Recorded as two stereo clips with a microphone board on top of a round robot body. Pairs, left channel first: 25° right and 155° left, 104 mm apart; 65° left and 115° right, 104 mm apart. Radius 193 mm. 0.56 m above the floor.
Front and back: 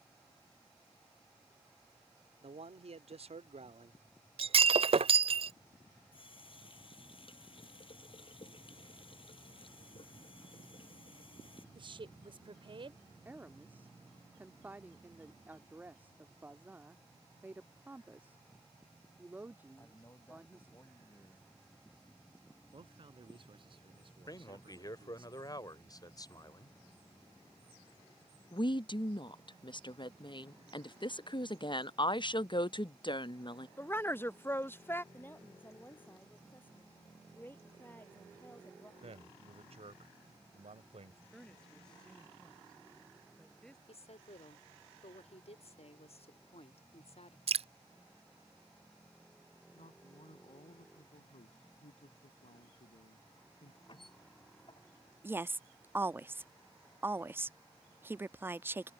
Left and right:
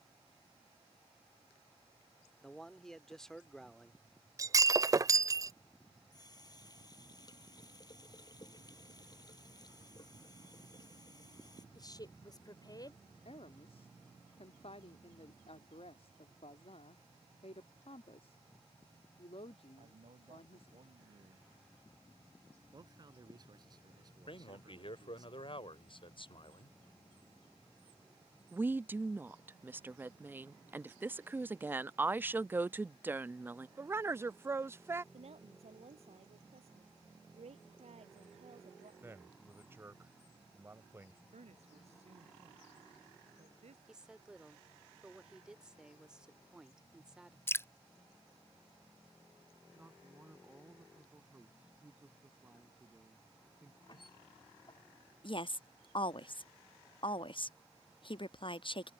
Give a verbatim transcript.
The one he had just heard growling. The ship was prepared. Aramis, confiding in the address of Bazin, made a pompous eulogy on his Both found their resources for this war. Crane won't be here for another hour, he said, smiling. We do not, Mister Redmayne, and if this occurs again, I shall go to Durnmelling. The runners are froze fast. The mountains on one side were pressing. Great crags and hills of rock. Then, with a jerk, the monoplane earnestly He said little, but what he did say was to point and satisfy. Not one of all the people who keep the flag today. Yes, always. Always, he replied, shaking.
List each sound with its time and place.
2.4 s a man speaking: 155° left
4.4 s breaking glass: 170° right
6.1 s a running tap: 15° left
11.8 s a woman speaking: 120° left
13.2 s a woman speaking: 85° left
19.8 s a man speaking: 90° right
22.7 s a man speaking: 160° right
24.3 s a man speaking: 30° left
28.5 s a woman speaking: 45° right
33.8 s a woman speaking: 70° right
35.1 s a woman speaking: 95° right
39.0 s a man speaking: straight behind
41.3 s a woman speaking: 105° right
43.9 s a woman speaking: 30° right
47.5 s dripping: 135° left
49.8 s a man speaking: 35° right
53.9 s a squeak: 20° left
55.2 s a woman speaking: 90° left